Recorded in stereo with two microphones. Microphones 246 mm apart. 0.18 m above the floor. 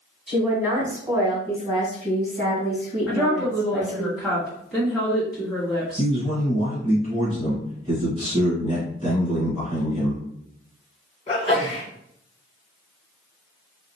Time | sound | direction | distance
0.3 | a woman speaking | centre (ahead or behind) | 1.6 m
3.1 | a woman speaking | 5° right (ahead or behind) | 1.7 m
6.0 | a man speaking | 20° right (ahead or behind) | 2 m
11.3 | a sneeze | 30° left (ahead or behind) | 1.9 m